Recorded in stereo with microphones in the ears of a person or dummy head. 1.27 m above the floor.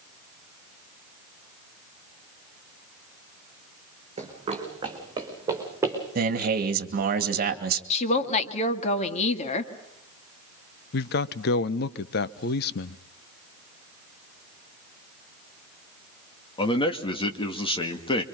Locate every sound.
4.2 s running footsteps: 40° right (ahead or behind), 5 m; by 6.0 s 20° right (ahead or behind), 5.5 m
6.2 s a man speaking: 55° right (ahead or behind), 2.5 m
7.9 s a woman speaking: 40° left (ahead or behind), 2 m
10.9 s a man speaking: 60° left (ahead or behind), 0.9 m
16.6 s a man speaking: 25° left (ahead or behind), 2 m